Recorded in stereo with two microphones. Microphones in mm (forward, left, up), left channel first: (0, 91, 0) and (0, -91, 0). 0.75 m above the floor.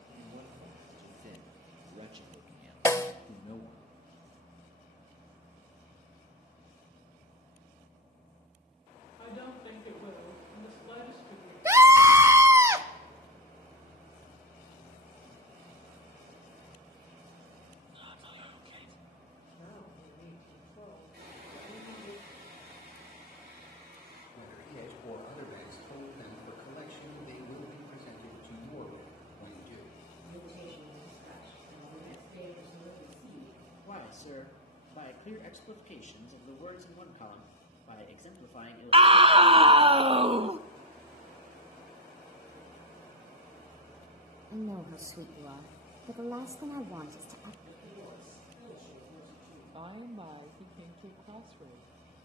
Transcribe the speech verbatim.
and one heart too thin, wretched-looking animal, whom no one I don't think it will, in the slightest degree. Or other banks hold them for collection, they will be presented to your bank when you do. Invitation is discussed, and on the next day is not received. Why, sir? By clear explications of the words in one column, by exemplifying illustrations. Oh! I know how sweet you are, but the last thing I want is to act. By and by, he came to a crossroads.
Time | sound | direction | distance
0.1 | a man speaking | 70° right (ahead or behind) | 2.5 m
2.9 | a snare drum | 15° left (ahead or behind) | 0.5 m
9.2 | a woman speaking | 30° left (ahead or behind) | 2.5 m
11.7 | a scream | 15° right (ahead or behind) | 0.7 m
17.9 | whispering | 30° right (ahead or behind) | 0.8 m
19.6 | a woman speaking | 45° left (ahead or behind) | 2 m
21.1 | sawing | 65° right (ahead or behind) | 9 m
24.4 | a man speaking | 55° left (ahead or behind) | 3 m
30.2 | a woman speaking | 75° right (ahead or behind) | 8.5 m
33.8 | a man speaking | 45° left (ahead or behind) | 1.2 m
38.9 | a scream | 35° right (ahead or behind) | 0.6 m
44.5 | a woman speaking | 20° right (ahead or behind) | 0.6 m
47.6 | a man speaking | 50° right (ahead or behind) | 8 m
49.7 | a woman speaking | 30° right (ahead or behind) | 0.5 m